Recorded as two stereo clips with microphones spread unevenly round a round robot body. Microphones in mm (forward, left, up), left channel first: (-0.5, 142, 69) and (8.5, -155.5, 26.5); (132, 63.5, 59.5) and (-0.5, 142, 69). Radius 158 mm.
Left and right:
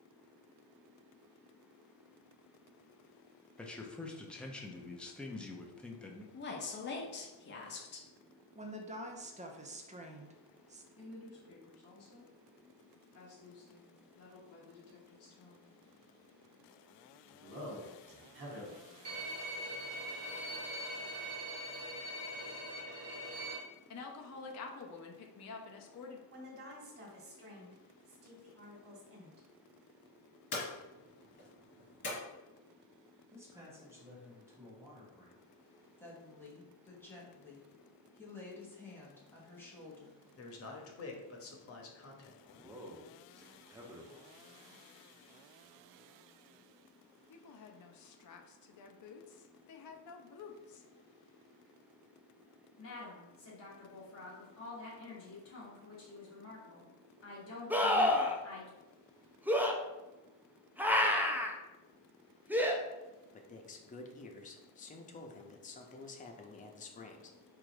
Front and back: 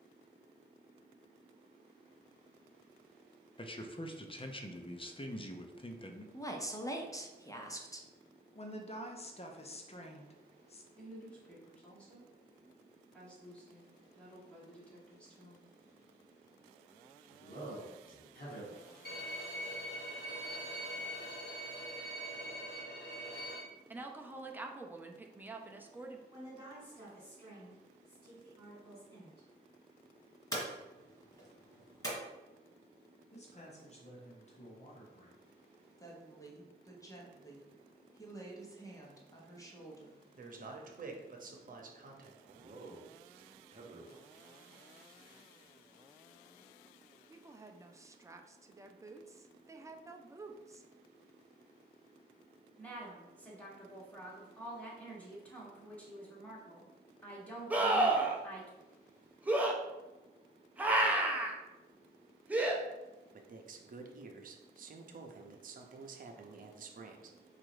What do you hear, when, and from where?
3.6 s a man speaking: 5° right, 0.6 m
6.3 s a woman speaking: 35° left, 1.0 m
8.6 s a woman speaking: 40° right, 0.7 m
11.0 s a woman speaking: 50° left, 1.9 m
17.3 s a man speaking: 55° right, 1.8 m
19.1 s a violin: 40° right, 0.8 m
23.9 s a woman speaking: 70° left, 0.8 m
26.3 s a woman speaking: 140° right, 1.4 m
30.5 s hammering: 40° left, 2 m
33.3 s a man speaking: 15° right, 1.6 m
36.0 s a woman speaking: straight ahead, 1.2 m
40.4 s a man speaking: 135° left, 1.0 m
42.4 s a man speaking: 160° right, 0.7 m
47.3 s a woman speaking: 75° left, 0.7 m
52.8 s a woman speaking: 45° left, 1.9 m
57.7 s a scream: 135° right, 0.5 m
63.3 s a man speaking: 160° left, 0.6 m